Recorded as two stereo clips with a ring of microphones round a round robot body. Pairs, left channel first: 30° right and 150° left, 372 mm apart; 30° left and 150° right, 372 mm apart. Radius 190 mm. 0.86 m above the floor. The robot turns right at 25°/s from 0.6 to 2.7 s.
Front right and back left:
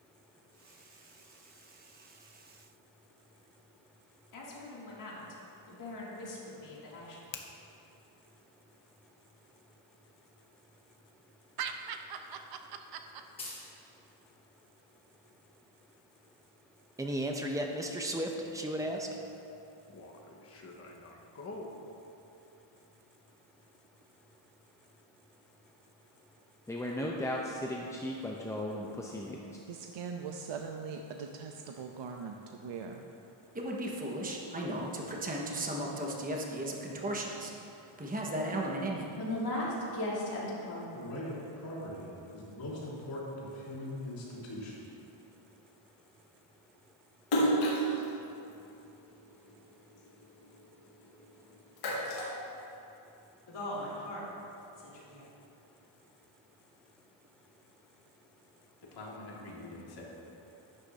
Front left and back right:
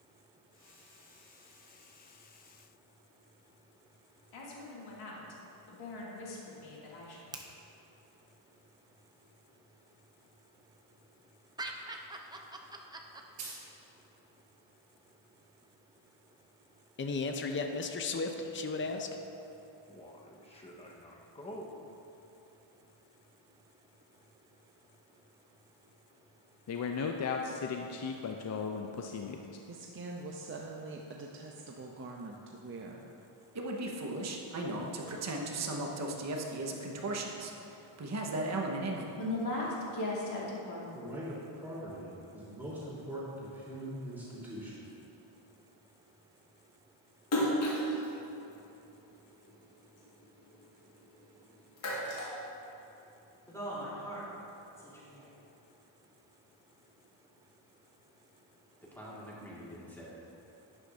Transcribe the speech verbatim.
As Freedom went out, the Baron whispered me that I should. Any answer yet, Mister Swift? She would ask. Why should I not go? They were no doubt sitting cheek by jowl and pussy-licked. His skin was suddenly a detestable garment to wear. It would be foolish, I know, to pretend to sum up Dostoevsky as a contortionist, but he has that element in him. When the last guest had departed, the right of property is the most important of human institutions. With all my heart, said Trevor. The plowman agreed and said,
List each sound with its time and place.
4.3 s a woman speaking: 5° left, 2.5 m
7.3 s a finger snap: 75° right, 0.7 m
11.6 s laughter: 130° left, 0.7 m
13.4 s a dropped coin: 105° right, 2 m
17.0 s a man speaking: 70° left, 0.6 m
19.9 s a man speaking: 35° right, 1.1 m
26.7 s a man speaking: 50° left, 0.5 m
29.7 s a woman speaking: 155° left, 0.6 m
33.5 s a man speaking: 155° right, 1.1 m
39.2 s a woman speaking: 5° right, 2.5 m
40.9 s a man speaking: 65° right, 3.5 m
47.3 s a splash: 15° right, 1.6 m
53.5 s a woman speaking: 50° right, 3 m
58.8 s a man speaking: 55° right, 1.9 m